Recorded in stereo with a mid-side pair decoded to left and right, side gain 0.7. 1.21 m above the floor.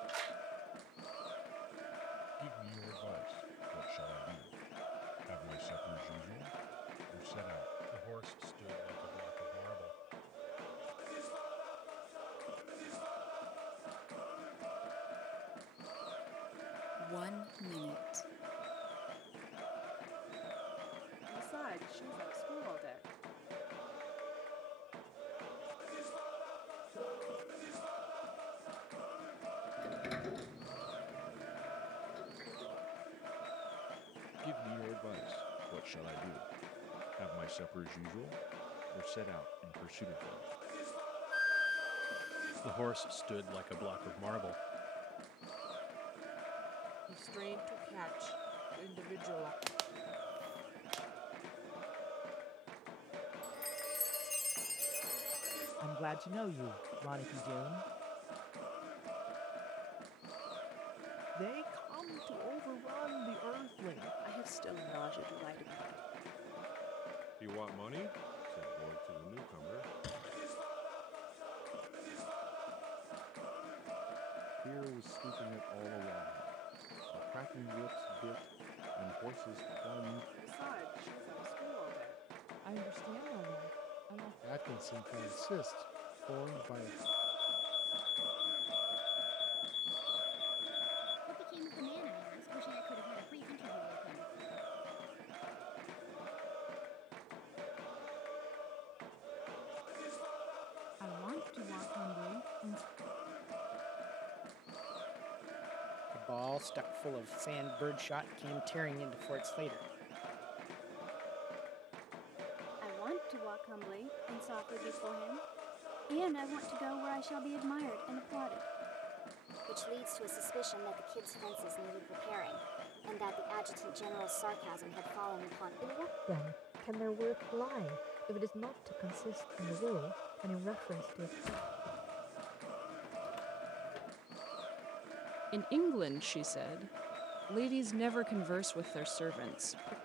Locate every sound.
0.1 s a clap: 50° right
2.4 s a man speaking: 55° left
7.9 s a man speaking: 30° right
17.0 s a woman speaking: 20° left
21.3 s a woman speaking: 20° left
26.9 s a piano: 15° right
29.8 s a sliding door: 15° left
34.4 s a man speaking: 45° left
41.3 s a flute: 10° left
42.6 s a man speaking: 20° left
47.1 s a woman speaking: 20° right
49.6 s a crack: 40° right
53.4 s a chime: 10° left
55.8 s a man speaking: 10° left
61.4 s a woman speaking: 50° right
64.2 s a woman speaking: 65° left
67.4 s a man speaking: 25° left
70.0 s a gunshot: 45° left
74.6 s a man speaking: 45° right
80.3 s a woman speaking: 60° right
82.6 s a woman speaking: 55° right
84.4 s a man speaking: 55° left
87.0 s a fire alarm: 45° left
91.3 s a woman speaking: 65° left
101.0 s a woman speaking: 20° left
106.1 s a man speaking: 10° right
112.8 s a woman speaking: 20° right
119.7 s a woman speaking: 40° right
125.8 s a woman speaking: 5° right
131.4 s a sliding door: 50° left
135.5 s a woman speaking: 25° right